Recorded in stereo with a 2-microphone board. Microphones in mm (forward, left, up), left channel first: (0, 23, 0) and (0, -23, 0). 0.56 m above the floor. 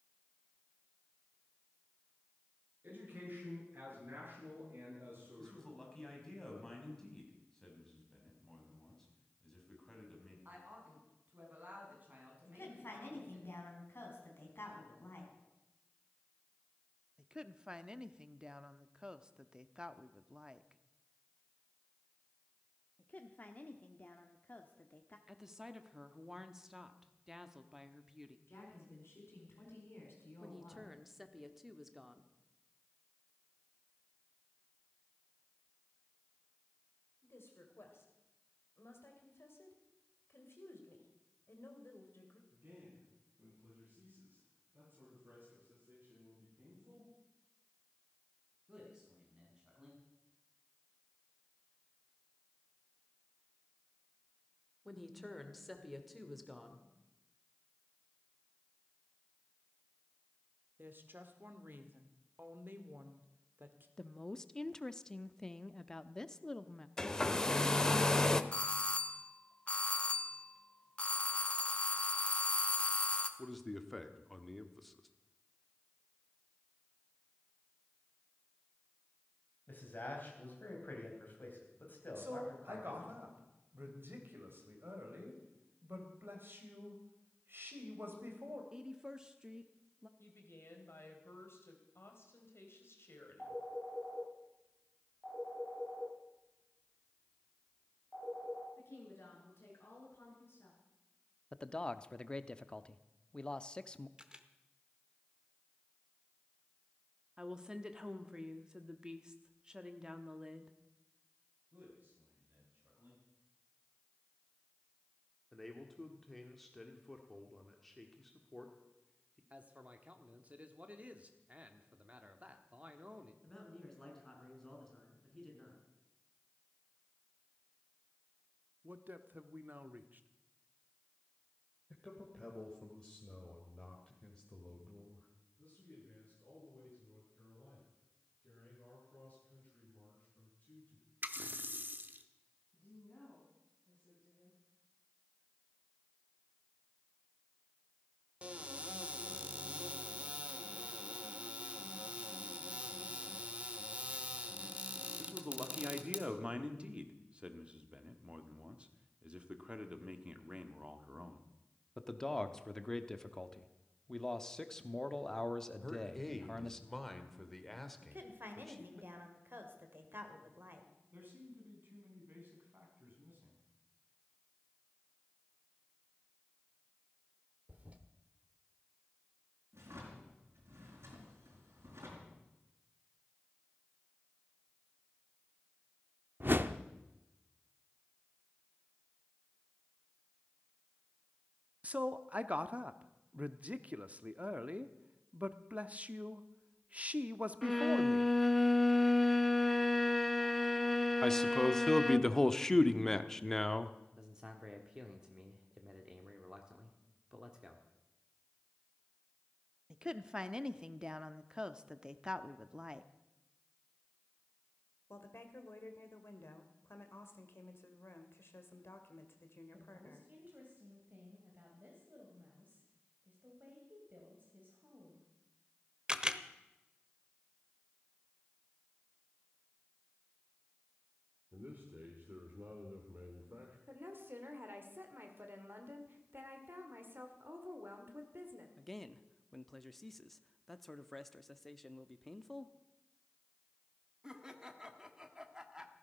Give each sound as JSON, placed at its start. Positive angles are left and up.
{"t": 2.8, "sound": "a man speaking", "side_deg": -45, "distance_m": 9.0}
{"t": 5.4, "sound": "a man speaking", "side_deg": 10, "distance_m": 5.0}
{"t": 10.4, "sound": "a woman speaking", "side_deg": -40, "distance_m": 5.5}
{"t": 12.4, "sound": "a woman speaking", "side_deg": 60, "distance_m": 4.5}
{"t": 17.2, "sound": "a woman speaking", "side_deg": -20, "distance_m": 0.7}
{"t": 23.0, "sound": "a woman speaking", "side_deg": 40, "distance_m": 0.9}
{"t": 25.3, "sound": "a woman speaking", "side_deg": -10, "distance_m": 1.0}
{"t": 28.5, "sound": "a woman speaking", "side_deg": 75, "distance_m": 4.5}
{"t": 30.4, "sound": "a woman speaking", "side_deg": -5, "distance_m": 1.1}
{"t": 37.2, "sound": "a woman speaking", "side_deg": 65, "distance_m": 3.0}
{"t": 42.5, "sound": "a man speaking", "side_deg": -50, "distance_m": 10.0}
{"t": 48.7, "sound": "a man speaking", "side_deg": -20, "distance_m": 4.5}
{"t": 54.9, "sound": "a woman speaking", "side_deg": 0, "distance_m": 1.8}
{"t": 60.8, "sound": "a woman speaking", "side_deg": -55, "distance_m": 1.5}
{"t": 64.0, "sound": "a woman speaking", "side_deg": 15, "distance_m": 0.6}
{"t": 67.0, "sound": "a hair dryer", "side_deg": 15, "distance_m": 0.7}
{"t": 68.5, "sound": "a doorbell", "side_deg": 30, "distance_m": 1.2}
{"t": 73.4, "sound": "a man speaking", "side_deg": 0, "distance_m": 1.2}
{"t": 79.7, "sound": "a man speaking", "side_deg": 45, "distance_m": 3.5}
{"t": 82.2, "sound": "a man speaking", "side_deg": -60, "distance_m": 3.5}
{"t": 88.7, "sound": "a woman speaking", "side_deg": -15, "distance_m": 0.9}
{"t": 90.2, "sound": "a woman speaking", "side_deg": 70, "distance_m": 3.0}
{"t": 93.4, "sound": "a phone ringing", "side_deg": 10, "distance_m": 7.0}
{"t": 98.8, "sound": "a woman speaking", "side_deg": 60, "distance_m": 7.0}
{"t": 101.5, "sound": "a man speaking", "side_deg": 20, "distance_m": 0.6}
{"t": 104.2, "sound": "a camera shutter", "side_deg": -20, "distance_m": 1.0}
{"t": 107.4, "sound": "a woman speaking", "side_deg": -20, "distance_m": 1.1}
{"t": 111.7, "sound": "a man speaking", "side_deg": -40, "distance_m": 5.0}
{"t": 115.5, "sound": "a man speaking", "side_deg": 5, "distance_m": 1.5}
{"t": 119.5, "sound": "a man speaking", "side_deg": -35, "distance_m": 1.2}
{"t": 123.4, "sound": "a man speaking", "side_deg": 10, "distance_m": 5.0}
{"t": 128.8, "sound": "a man speaking", "side_deg": -45, "distance_m": 1.0}
{"t": 131.9, "sound": "a man speaking", "side_deg": 20, "distance_m": 2.0}
{"t": 135.6, "sound": "a man speaking", "side_deg": 35, "distance_m": 8.5}
{"t": 141.2, "sound": "a running tap", "side_deg": -50, "distance_m": 1.0}
{"t": 142.7, "sound": "a woman speaking", "side_deg": 40, "distance_m": 5.0}
{"t": 148.4, "sound": "a cupboard door", "side_deg": -30, "distance_m": 1.4}
{"t": 155.2, "sound": "a man speaking", "side_deg": -25, "distance_m": 1.3}
{"t": 162.0, "sound": "a man speaking", "side_deg": 10, "distance_m": 1.0}
{"t": 165.8, "sound": "a man speaking", "side_deg": 5, "distance_m": 1.6}
{"t": 168.0, "sound": "a woman speaking", "side_deg": -55, "distance_m": 2.0}
{"t": 171.1, "sound": "a man speaking", "side_deg": -50, "distance_m": 5.0}
{"t": 177.7, "sound": "a toilet flushing", "side_deg": -35, "distance_m": 1.2}
{"t": 179.7, "sound": "a drawer", "side_deg": -85, "distance_m": 4.5}
{"t": 186.4, "sound": "a whoosh", "side_deg": -55, "distance_m": 0.7}
{"t": 191.8, "sound": "a man speaking", "side_deg": -35, "distance_m": 0.7}
{"t": 197.6, "sound": "a violin", "side_deg": 0, "distance_m": 0.6}
{"t": 201.2, "sound": "a man speaking", "side_deg": 10, "distance_m": 0.8}
{"t": 204.2, "sound": "a man speaking", "side_deg": -20, "distance_m": 1.4}
{"t": 209.9, "sound": "a woman speaking", "side_deg": -20, "distance_m": 0.6}
{"t": 215.1, "sound": "a woman speaking", "side_deg": 70, "distance_m": 1.9}
{"t": 219.7, "sound": "a woman speaking", "side_deg": -45, "distance_m": 2.5}
{"t": 226.1, "sound": "a camera shutter", "side_deg": -20, "distance_m": 0.8}
{"t": 231.5, "sound": "a man speaking", "side_deg": -50, "distance_m": 2.0}
{"t": 233.9, "sound": "a woman speaking", "side_deg": -55, "distance_m": 1.7}
{"t": 238.8, "sound": "a man speaking", "side_deg": 5, "distance_m": 0.7}
{"t": 244.2, "sound": "laughter", "side_deg": -20, "distance_m": 1.3}